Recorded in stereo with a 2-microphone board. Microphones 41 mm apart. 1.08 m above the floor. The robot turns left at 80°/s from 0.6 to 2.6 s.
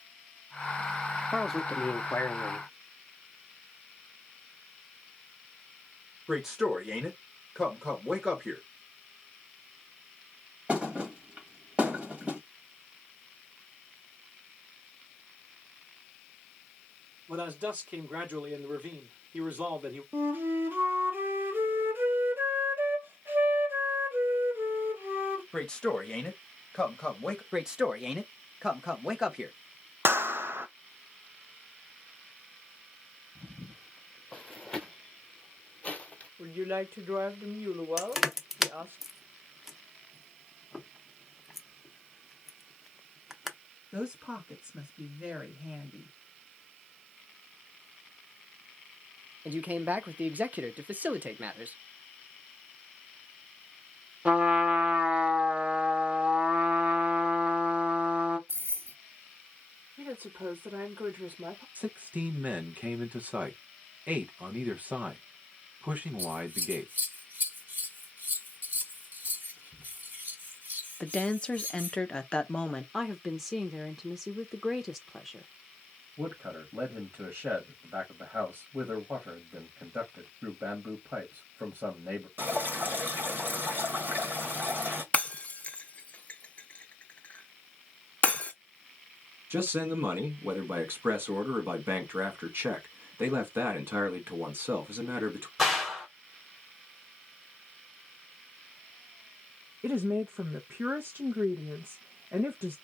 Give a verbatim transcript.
Charles looked at me inquiringly. Great story, ain't it? Come, come, wake up here. But as dusk came gradually in the ravine, he resolved that he... Great story, ain't it? Come, come, wake... Great story, ain't it? Come, come, wake up here. Would you like to drive the mule a while? He asked. Those pockets must be very handy. And you came back with the executor to facilitate matters. I don't suppose that I am going to risk my... Sixteen men came into sight, eight on either side, pushing wide the gates. The dancers entered at that moment. I have been seeing their intimacy with the greatest pleasure. Woodcutter led him to a shed at the back of the house, whither water had been conducted through bamboo pipes from some neighbor. Just send the money, whether by express order or by bank draft or check. They left that entirely to oneself as a matter of between. It is made from the purest ingredients, and if dis-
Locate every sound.
1.3 s a man speaking: 175° right, 0.6 m; by 2.7 s 85° left, 0.6 m
6.3 s a man speaking: 5° right (ahead or behind), 1.5 m
10.7 s a thud: 30° right (ahead or behind), 1.3 m
17.3 s a man speaking: 40° right (ahead or behind), 2.0 m
20.1 s a flute: 60° right (ahead or behind), 1.0 m
25.5 s a man speaking: 20° left (ahead or behind), 1.1 m
27.5 s a man speaking: 15° right (ahead or behind), 0.7 m
30.1 s a clap: 65° right (ahead or behind), 0.5 m
33.4 s footsteps: 5° right (ahead or behind), 1.9 m; by 36.3 s 35° left (ahead or behind), 1.2 m
36.4 s a woman speaking: 65° right (ahead or behind), 1.0 m
38.0 s crushing: 5° right (ahead or behind), 0.6 m
43.9 s a woman speaking: 30° right (ahead or behind), 1.2 m
49.5 s a man speaking: 40° right (ahead or behind), 0.6 m
54.2 s a trumpet: 30° right (ahead or behind), 1.0 m
58.5 s keys jangling: 60° right (ahead or behind), 1.0 m
60.0 s a woman speaking: 50° right (ahead or behind), 1.7 m
61.8 s a man speaking: 40° right (ahead or behind), 0.6 m
66.2 s scissors: 50° right (ahead or behind), 1.5 m
71.0 s a woman speaking: 25° left (ahead or behind), 0.7 m
72.9 s a woman speaking: 10° right (ahead or behind), 0.5 m
76.2 s a man speaking: 60° right (ahead or behind), 1.6 m
82.4 s dripping: 55° right (ahead or behind), 1.8 m
85.1 s breaking glass: 35° left (ahead or behind), 0.5 m
89.5 s a man speaking: 65° right (ahead or behind), 1.6 m
95.6 s a gunshot: 10° right (ahead or behind), 1.8 m
99.8 s a woman speaking: 50° right (ahead or behind), 0.6 m